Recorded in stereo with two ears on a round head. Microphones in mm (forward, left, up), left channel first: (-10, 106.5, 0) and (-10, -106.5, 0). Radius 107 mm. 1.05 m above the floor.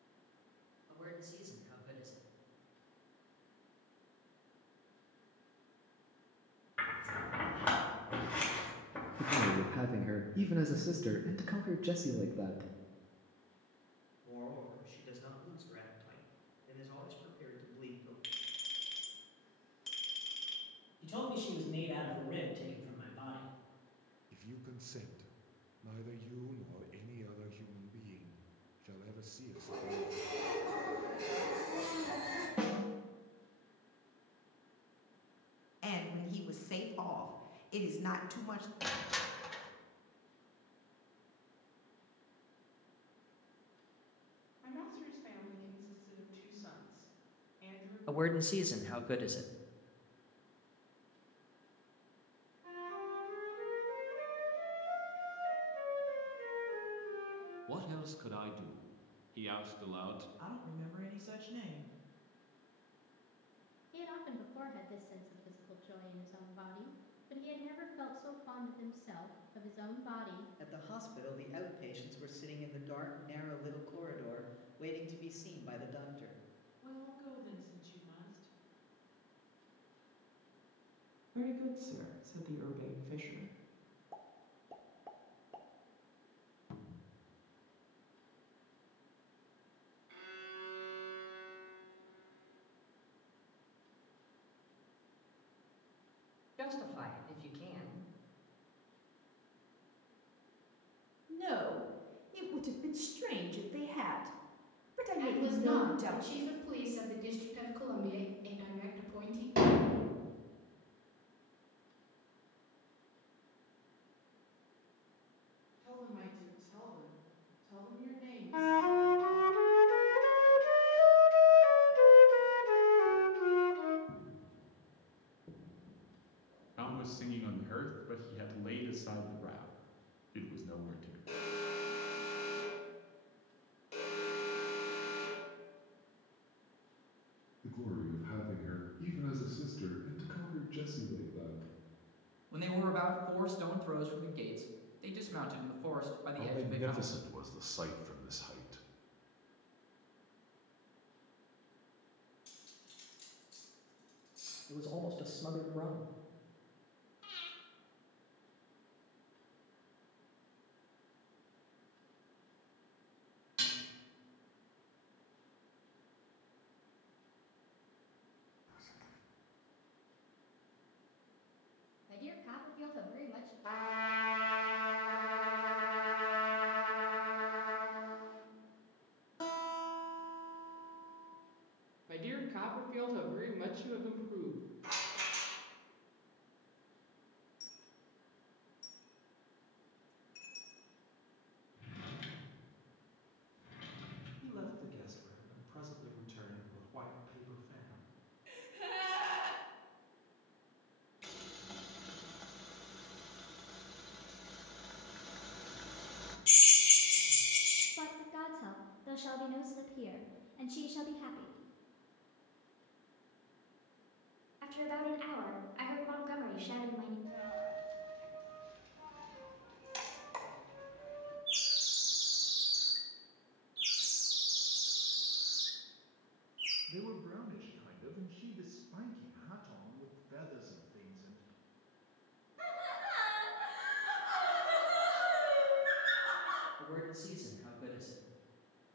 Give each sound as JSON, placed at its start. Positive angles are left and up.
{"t": 0.9, "sound": "a man speaking", "side_deg": -70, "distance_m": 2.5}
{"t": 6.8, "sound": "scissors", "side_deg": 10, "distance_m": 2.0}
{"t": 9.2, "sound": "a man speaking", "side_deg": -10, "distance_m": 0.6}
{"t": 14.2, "sound": "a man speaking", "side_deg": 50, "distance_m": 3.0}
{"t": 18.2, "sound": "a clink", "side_deg": 0, "distance_m": 1.1}
{"t": 21.0, "sound": "a man speaking", "side_deg": 20, "distance_m": 3.5}
{"t": 24.3, "sound": "a man speaking", "side_deg": -40, "distance_m": 0.5}
{"t": 29.6, "sound": "a squeak", "side_deg": -25, "distance_m": 2.5}
{"t": 32.6, "sound": "a snare drum", "side_deg": -5, "distance_m": 1.3}
{"t": 35.8, "sound": "a woman speaking", "side_deg": 80, "distance_m": 1.2}
{"t": 38.8, "sound": "crushing", "side_deg": 0, "distance_m": 0.7}
{"t": 44.6, "sound": "a woman speaking", "side_deg": 10, "distance_m": 3.0}
{"t": 48.1, "sound": "a man speaking", "side_deg": 5, "distance_m": 0.6}
{"t": 52.6, "sound": "a flute", "side_deg": -50, "distance_m": 2.0}
{"t": 57.7, "sound": "a man speaking", "side_deg": -75, "distance_m": 0.6}
{"t": 60.4, "sound": "a man speaking", "side_deg": -75, "distance_m": 1.1}
{"t": 63.9, "sound": "a woman speaking", "side_deg": 45, "distance_m": 0.7}
{"t": 70.6, "sound": "a man speaking", "side_deg": 30, "distance_m": 1.1}
{"t": 76.8, "sound": "a woman speaking", "side_deg": 20, "distance_m": 2.5}
{"t": 81.3, "sound": "a woman speaking", "side_deg": -75, "distance_m": 0.9}
{"t": 84.1, "sound": "a pop", "side_deg": -10, "distance_m": 0.7}
{"t": 86.7, "sound": "a cupboard door", "side_deg": 75, "distance_m": 0.6}
{"t": 90.1, "sound": "a violin", "side_deg": -55, "distance_m": 1.4}
{"t": 96.6, "sound": "a man speaking", "side_deg": 0, "distance_m": 2.0}
{"t": 101.3, "sound": "a woman speaking", "side_deg": -30, "distance_m": 1.2}
{"t": 105.2, "sound": "a woman speaking", "side_deg": -35, "distance_m": 4.0}
{"t": 109.6, "sound": "hammering", "side_deg": -40, "distance_m": 4.0}
{"t": 115.8, "sound": "a woman speaking", "side_deg": -5, "distance_m": 3.0}
{"t": 118.5, "sound": "a flute", "side_deg": 75, "distance_m": 0.7}
{"t": 124.1, "sound": "footsteps", "side_deg": 30, "distance_m": 1.2}
{"t": 126.8, "sound": "a man speaking", "side_deg": 50, "distance_m": 1.4}
{"t": 131.3, "sound": "an alarm", "side_deg": 30, "distance_m": 3.0}
{"t": 137.6, "sound": "a man speaking", "side_deg": 30, "distance_m": 1.5}
{"t": 142.5, "sound": "a man speaking", "side_deg": -75, "distance_m": 1.3}
{"t": 146.4, "sound": "a man speaking", "side_deg": -15, "distance_m": 0.7}
{"t": 152.5, "sound": "cutlery clinking", "side_deg": 25, "distance_m": 3.0}
{"t": 154.7, "sound": "a man speaking", "side_deg": 5, "distance_m": 0.9}
{"t": 157.2, "sound": "breathing", "side_deg": 40, "distance_m": 1.6}
{"t": 163.6, "sound": "dishes clattering", "side_deg": -75, "distance_m": 2.5}
{"t": 168.7, "sound": "whispering", "side_deg": 75, "distance_m": 0.6}
{"t": 172.1, "sound": "a woman speaking", "side_deg": 65, "distance_m": 1.1}
{"t": 173.6, "sound": "a trumpet", "side_deg": 20, "distance_m": 1.3}
{"t": 179.4, "sound": "a guitar", "side_deg": 15, "distance_m": 1.8}
{"t": 182.1, "sound": "a woman speaking", "side_deg": -35, "distance_m": 1.3}
{"t": 184.8, "sound": "a rattle", "side_deg": -55, "distance_m": 3.0}
{"t": 187.6, "sound": "a dropped coin", "side_deg": 60, "distance_m": 2.5}
{"t": 191.8, "sound": "a drawer", "side_deg": 65, "distance_m": 2.5}
{"t": 194.4, "sound": "a man speaking", "side_deg": -25, "distance_m": 2.0}
{"t": 198.5, "sound": "a gasp", "side_deg": -35, "distance_m": 1.0}
{"t": 201.2, "sound": "boiling", "side_deg": 0, "distance_m": 0.8}
{"t": 206.5, "sound": "a drill", "side_deg": 45, "distance_m": 2.5}
{"t": 208.0, "sound": "a woman speaking", "side_deg": 25, "distance_m": 0.7}
{"t": 214.6, "sound": "a woman speaking", "side_deg": -65, "distance_m": 1.7}
{"t": 217.2, "sound": "a dropped coin", "side_deg": -20, "distance_m": 1.1}
{"t": 221.5, "sound": "a bird", "side_deg": -45, "distance_m": 1.9}
{"t": 226.9, "sound": "a man speaking", "side_deg": -55, "distance_m": 0.7}
{"t": 232.6, "sound": "laughter", "side_deg": -55, "distance_m": 3.0}
{"t": 236.8, "sound": "a man speaking", "side_deg": 15, "distance_m": 1.3}